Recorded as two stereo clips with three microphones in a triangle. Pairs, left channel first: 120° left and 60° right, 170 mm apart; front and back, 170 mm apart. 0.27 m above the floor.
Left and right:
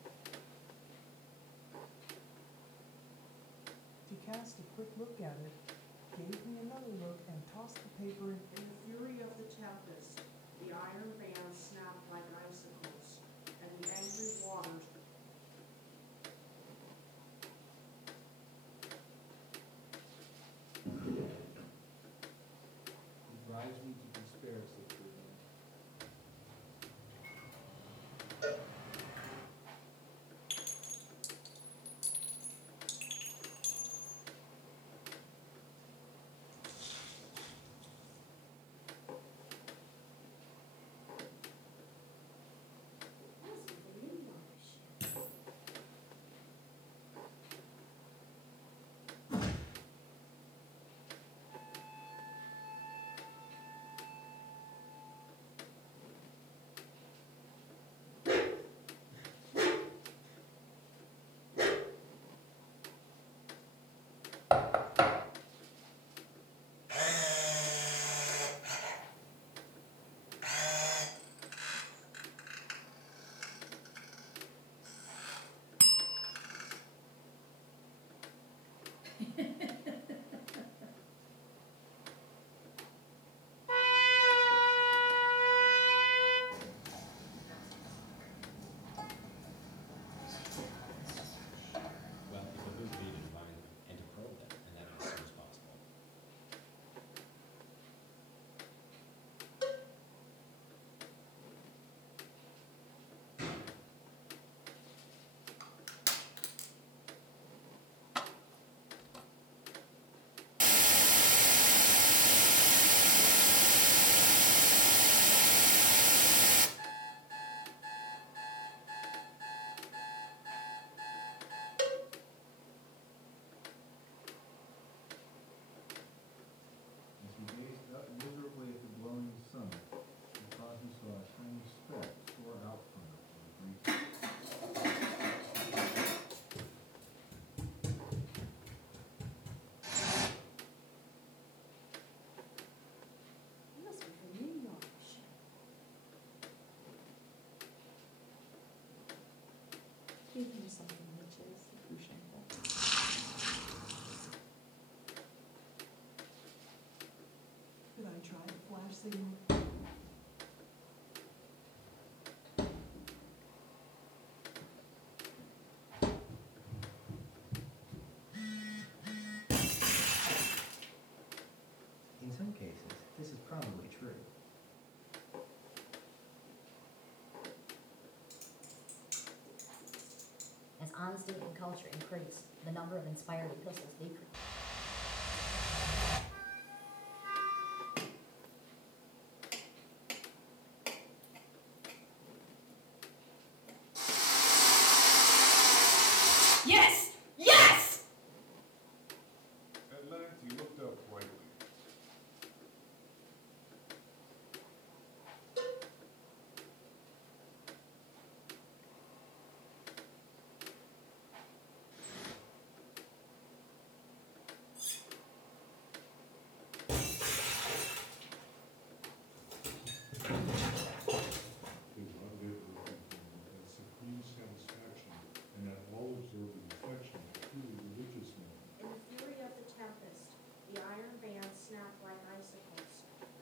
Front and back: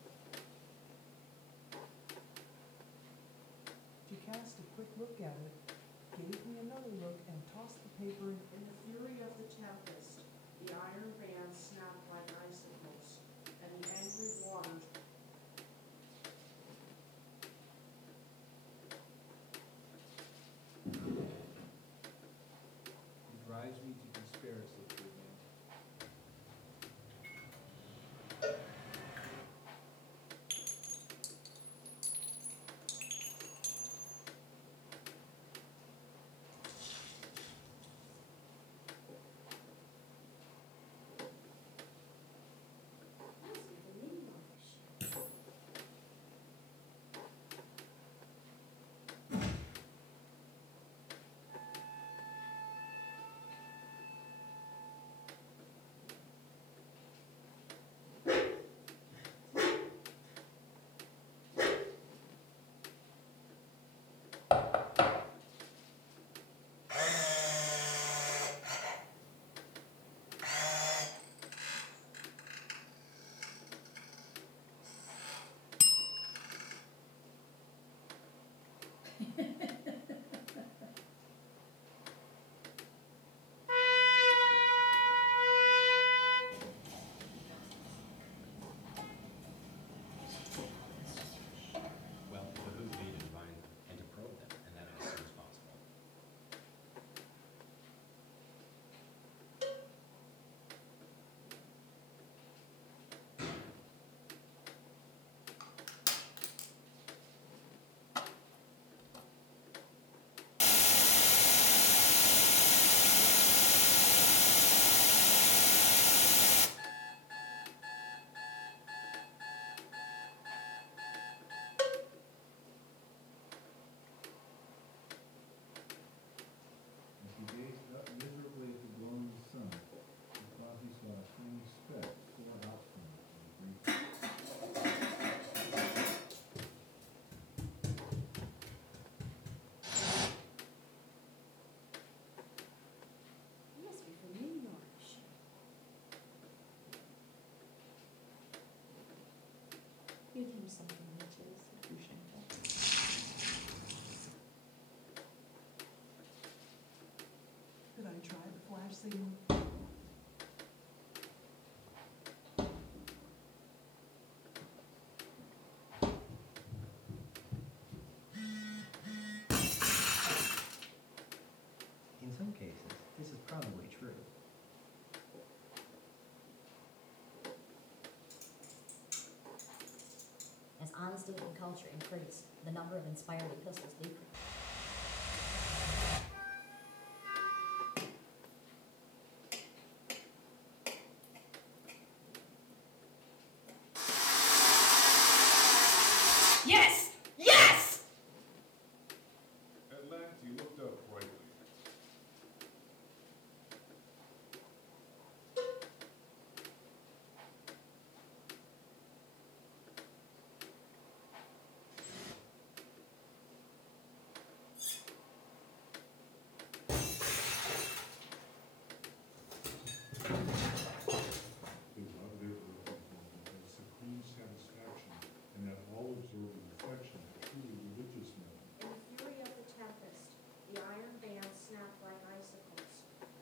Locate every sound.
4.1 s a woman speaking: 70° left, 1.0 m
8.5 s a woman speaking: 50° right, 4.5 m
13.8 s a bird: 105° left, 1.0 m
20.9 s a drawer: 60° right, 2.5 m
23.3 s a man speaking: 90° right, 3.5 m
26.0 s a microwave: 90° right, 4 m
28.4 s a cowbell: 65° right, 1.9 m
30.5 s a clink: 165° left, 1.5 m
36.5 s a splash: 25° right, 2.0 m
43.4 s a woman speaking: 80° right, 5 m
45.0 s a dropped coin: 45° right, 3.5 m
49.3 s a whoosh: 175° right, 2.5 m
51.5 s a flute: 80° right, 3.5 m
58.2 s a dog barking: 75° right, 3 m
64.5 s knocking: 15° right, 0.7 m
66.9 s a camera shutter: 65° right, 2.5 m
71.2 s a squeak: 155° right, 3 m
75.8 s a bell: 40° left, 0.7 m
79.0 s a giggle: 75° right, 2.0 m
83.7 s a trumpet: 160° left, 1.4 m
86.5 s whispering: 175° left, 1.2 m
92.3 s a man speaking: 100° left, 1.1 m
94.8 s a sneeze: 75° right, 2.5 m
99.6 s a cowbell: 165° left, 0.9 m
103.4 s a gunshot: 60° right, 4.5 m
105.6 s crushing: 65° right, 1.3 m
108.2 s keys jangling: 25° left, 0.6 m
110.6 s a hiss: 40° right, 0.6 m
116.8 s an alarm clock: 85° right, 2.5 m
121.8 s a cowbell: 75° right, 0.6 m
127.2 s a man speaking: straight behind, 2.5 m
133.8 s dishes clattering: 75° right, 2.5 m
136.3 s tape being pulled: 110° right, 3 m
139.8 s dripping: 125° right, 0.7 m
143.8 s a woman speaking: 175° left, 1.5 m
150.3 s a woman speaking: 155° left, 1.4 m
152.5 s a splash: 155° right, 0.7 m
158.0 s a woman speaking: 85° right, 1.8 m
159.5 s a thud: 125° left, 0.7 m
166.3 s running footsteps: 50° right, 4.5 m
168.2 s a phone buzzing: 60° right, 3.5 m
169.5 s breaking glass: 95° right, 1.0 m
172.2 s a man speaking: 80° left, 1.5 m
178.3 s typing on a keyboard: 70° right, 3.5 m
180.8 s a woman speaking: 55° left, 1.0 m
184.3 s a whoosh: 45° left, 1.2 m
186.3 s a flute: 70° right, 3.5 m
188.0 s chopping: 125° right, 1.2 m
193.9 s a drill: 75° right, 4.5 m
196.7 s a shout: 85° right, 1.4 m
199.9 s a man speaking: 80° right, 1.4 m
205.6 s a cowbell: 45° right, 3.5 m
211.9 s dripping: 160° right, 1.5 m
214.8 s cutlery clinking: 110° right, 2.5 m
216.9 s breaking glass: 105° right, 3 m
221.9 s a man speaking: 75° right, 4 m
228.8 s a woman speaking: 65° right, 3.5 m